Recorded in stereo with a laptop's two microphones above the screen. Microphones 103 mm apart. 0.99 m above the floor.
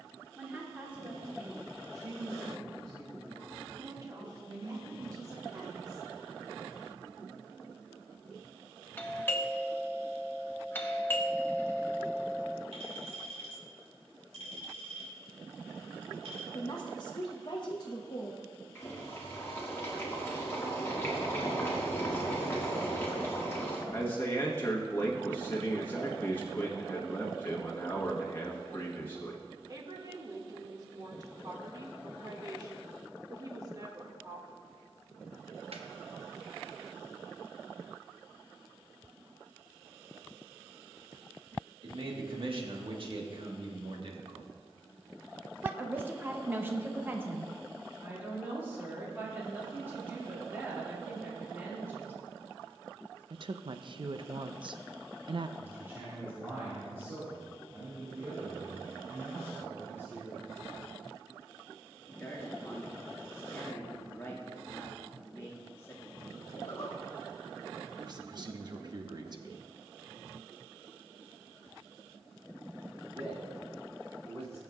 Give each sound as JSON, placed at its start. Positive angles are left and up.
{"t": 0.3, "sound": "a woman speaking", "side_deg": -15, "distance_m": 2.0}
{"t": 1.9, "sound": "a woman speaking", "side_deg": -50, "distance_m": 2.5}
{"t": 3.8, "sound": "a woman speaking", "side_deg": -40, "distance_m": 1.9}
{"t": 9.0, "sound": "a doorbell", "side_deg": 20, "distance_m": 0.7}
{"t": 12.7, "sound": "a clink", "side_deg": -85, "distance_m": 3.0}
{"t": 16.5, "sound": "a woman speaking", "side_deg": 40, "distance_m": 0.9}
{"t": 18.8, "sound": "boiling", "side_deg": 25, "distance_m": 1.6}
{"t": 23.9, "sound": "a man speaking", "side_deg": 20, "distance_m": 1.2}
{"t": 29.7, "sound": "a woman speaking", "side_deg": -40, "distance_m": 1.7}
{"t": 35.7, "sound": "a snare drum", "side_deg": -70, "distance_m": 0.8}
{"t": 41.8, "sound": "a man speaking", "side_deg": -55, "distance_m": 1.4}
{"t": 45.6, "sound": "a woman speaking", "side_deg": -20, "distance_m": 0.7}
{"t": 48.0, "sound": "a woman speaking", "side_deg": -20, "distance_m": 2.0}
{"t": 53.3, "sound": "a woman speaking", "side_deg": -55, "distance_m": 0.5}
{"t": 55.6, "sound": "a man speaking", "side_deg": -25, "distance_m": 2.0}
{"t": 62.1, "sound": "a man speaking", "side_deg": 25, "distance_m": 1.6}
{"t": 66.5, "sound": "a zipper", "side_deg": 65, "distance_m": 1.5}
{"t": 68.0, "sound": "a man speaking", "side_deg": -45, "distance_m": 1.0}
{"t": 73.1, "sound": "a man speaking", "side_deg": -75, "distance_m": 2.0}